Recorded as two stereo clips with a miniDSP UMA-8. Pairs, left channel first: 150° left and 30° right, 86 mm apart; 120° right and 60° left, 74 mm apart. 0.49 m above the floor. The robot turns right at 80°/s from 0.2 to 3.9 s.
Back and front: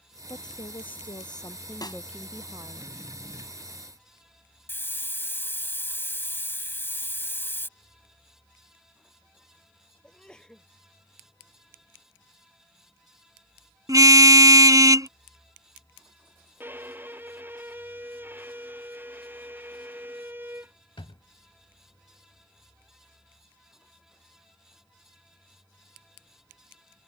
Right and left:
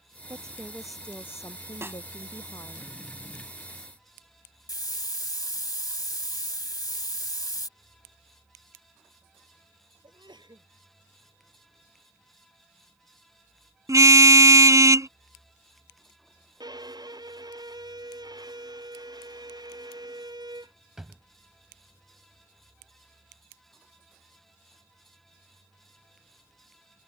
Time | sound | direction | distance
0.3 | a woman speaking | 100° left | ?
1.8 | a snare drum | 115° left | ?
4.7 | a hiss | 145° right | ?
10.0 | a sneeze | 70° left | ?
13.9 | a car horn | 15° left | ?
16.6 | a violin | 35° left | ?
21.0 | a drawer | 145° left | ?